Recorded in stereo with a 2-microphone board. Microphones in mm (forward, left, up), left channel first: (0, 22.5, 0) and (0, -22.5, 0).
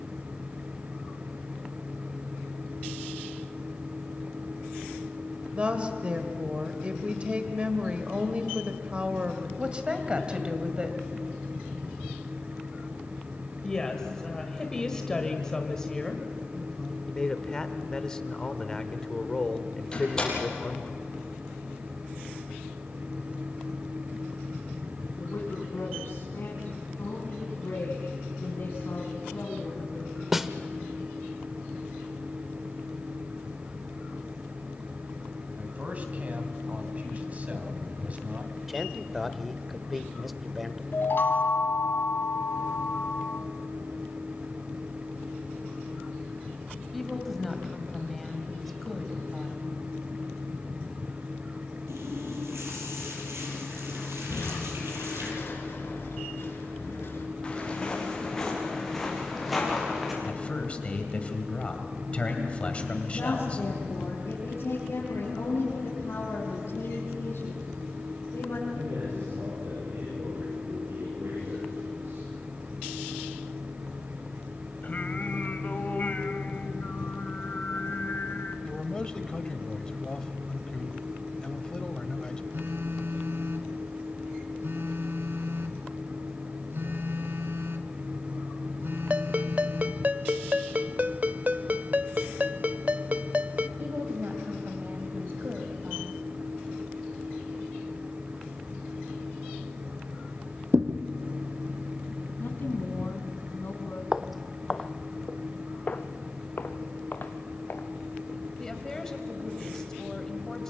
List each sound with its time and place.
5.5 s a woman speaking: 30° right (ahead or behind), 1.5 m
9.6 s a woman speaking: 25° right (ahead or behind), 2.0 m
13.6 s a woman speaking: 15° left (ahead or behind), 1.8 m
17.1 s a man speaking: 15° left (ahead or behind), 1.2 m
19.9 s a door slam: 20° left (ahead or behind), 8.5 m
25.2 s a woman speaking: 70° left (ahead or behind), 3.5 m
30.3 s a snare drum: 5° right (ahead or behind), 0.8 m
35.5 s a man speaking: 35° right (ahead or behind), 2.5 m
38.7 s a man speaking: centre (ahead or behind), 0.9 m
40.9 s a chime: 55° left (ahead or behind), 1.9 m
46.9 s a woman speaking: 5° left (ahead or behind), 2.5 m
51.9 s a running tap: 85° right, 6.5 m
54.3 s crushing: 65° left (ahead or behind), 4.5 m
57.4 s footsteps: 25° left (ahead or behind), 8 m; by 60.1 s 5° right (ahead or behind), 8.5 m
60.2 s a man speaking: 30° left (ahead or behind), 2.5 m
63.1 s a woman speaking: 80° left, 6 m
68.7 s a man speaking: 75° right (ahead or behind), 8.5 m
74.8 s singing: 40° left (ahead or behind), 1.3 m
78.7 s a man speaking: 15° left (ahead or behind), 1.4 m
82.5 s a phone buzzing: 60° right (ahead or behind), 1.3 m
89.1 s a ringtone: 35° right (ahead or behind), 0.6 m
93.8 s a woman speaking: 55° right (ahead or behind), 2 m
100.7 s a thud: 75° right (ahead or behind), 1.1 m
102.4 s a woman speaking: 55° left (ahead or behind), 3 m
104.1 s footsteps: 15° right (ahead or behind), 0.6 m; by 108.4 s 50° left (ahead or behind), 2.5 m
108.6 s a woman speaking: 10° left (ahead or behind), 2.0 m